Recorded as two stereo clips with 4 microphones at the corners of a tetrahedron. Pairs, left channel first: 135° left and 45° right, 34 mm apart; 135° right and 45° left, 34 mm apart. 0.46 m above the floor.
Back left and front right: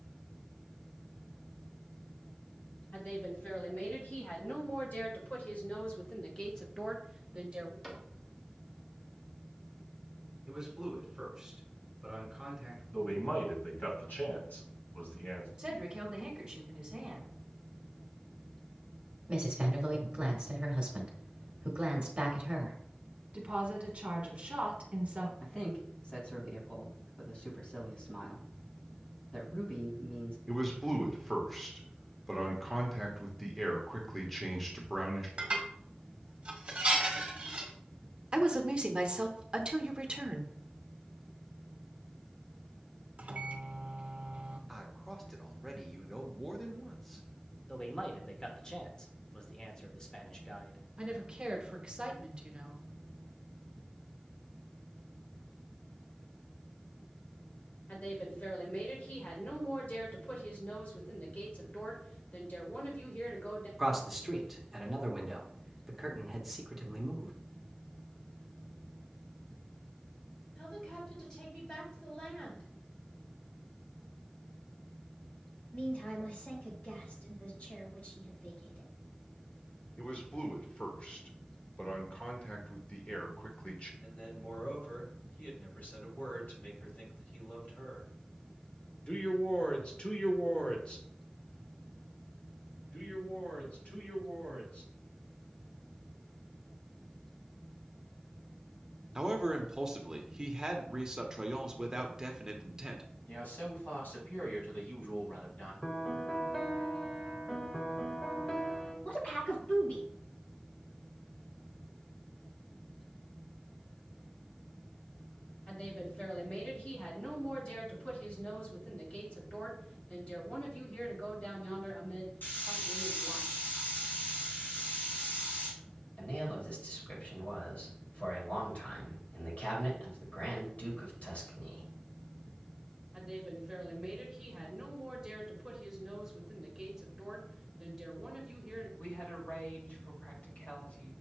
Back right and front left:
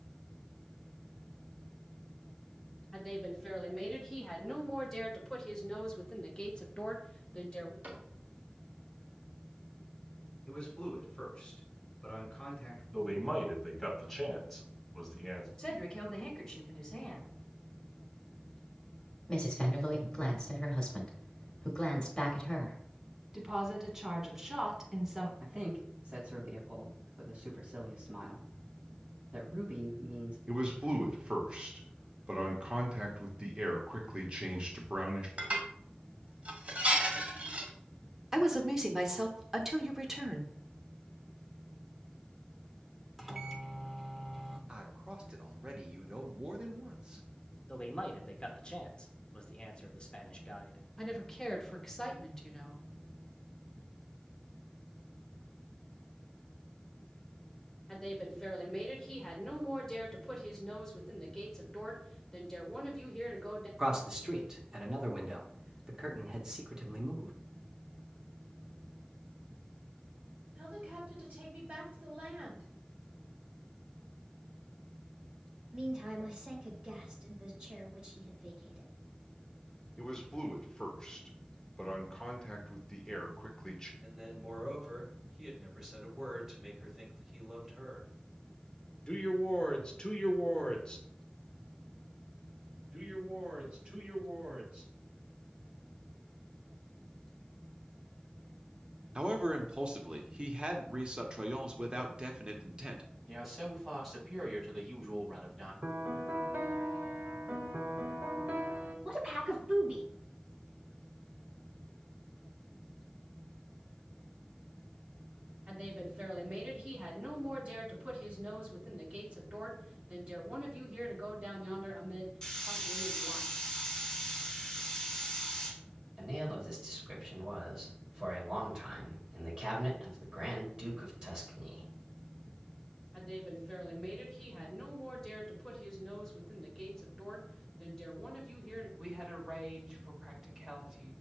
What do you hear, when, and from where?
2.9 s a woman speaking: 135° left, 2.5 m; by 7.7 s 90° right, 1.0 m
7.8 s a cupboard door: 45° left, 1.5 m
10.5 s a man speaking: 105° right, 1.6 m
12.9 s a man speaking: 130° left, 2.5 m
15.6 s a woman speaking: 80° right, 1.3 m
19.3 s a woman speaking: 80° right, 0.9 m
23.3 s a woman speaking: 30° right, 1.2 m
25.4 s a man speaking: 85° left, 3 m
30.5 s a man speaking: 50° left, 1.0 m
35.4 s dishes clattering: 5° left, 1.3 m
38.3 s a woman speaking: 25° right, 0.8 m
43.2 s a microwave: 40° right, 0.7 m
44.7 s a man speaking: 55° left, 0.8 m
47.7 s a man speaking: 175° right, 0.9 m
51.0 s a woman speaking: 65° right, 0.9 m
57.9 s a woman speaking: 150° left, 1.2 m
63.8 s a man speaking: 40° left, 1.0 m
70.5 s a woman speaking: 80° left, 2.5 m
75.7 s a woman speaking: 100° left, 1.9 m
80.0 s a man speaking: 155° left, 1.1 m
84.0 s a man speaking: 120° left, 2 m
89.1 s a man speaking: 170° left, 0.9 m
92.9 s a man speaking: 100° left, 3 m
99.2 s a man speaking: 10° left, 0.8 m
103.3 s a man speaking: 125° left, 2.5 m
105.8 s a piano: 60° left, 0.7 m
109.0 s a woman speaking: 100° left, 2.5 m
115.7 s a woman speaking: 90° left, 2.5 m
122.4 s a hiss: 150° left, 1.3 m
126.2 s a man speaking: 110° left, 2.5 m
133.1 s a woman speaking: 95° right, 1.3 m
139.0 s a woman speaking: 115° left, 1.7 m